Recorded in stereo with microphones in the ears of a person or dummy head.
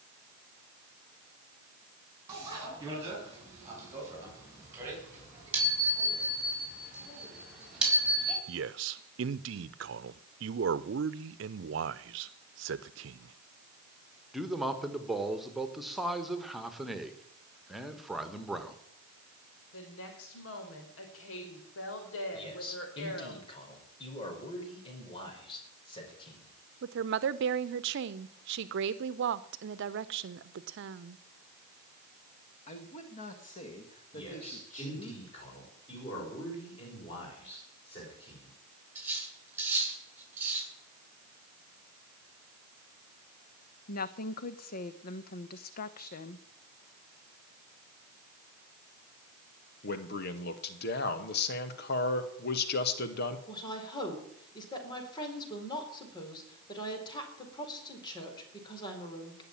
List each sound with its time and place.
2.3 s a bicycle bell: 20° right (ahead or behind), 9.5 m; by 8.4 s 5° right (ahead or behind), 5.5 m
8.5 s a man speaking: 65° right (ahead or behind), 0.8 m
14.3 s a man speaking: centre (ahead or behind), 1.4 m
19.7 s a woman speaking: 85° left, 4.5 m
22.3 s a man speaking: 30° left (ahead or behind), 5.5 m
26.8 s a woman speaking: 70° right (ahead or behind), 0.7 m
32.7 s a man speaking: 45° left (ahead or behind), 2 m
34.1 s a man speaking: 35° left (ahead or behind), 5.5 m
39.0 s cutlery clinking: 10° right (ahead or behind), 8.5 m
43.9 s a woman speaking: 55° left (ahead or behind), 1.1 m
49.8 s a man speaking: 60° left (ahead or behind), 1.7 m
53.5 s a woman speaking: 25° left (ahead or behind), 4 m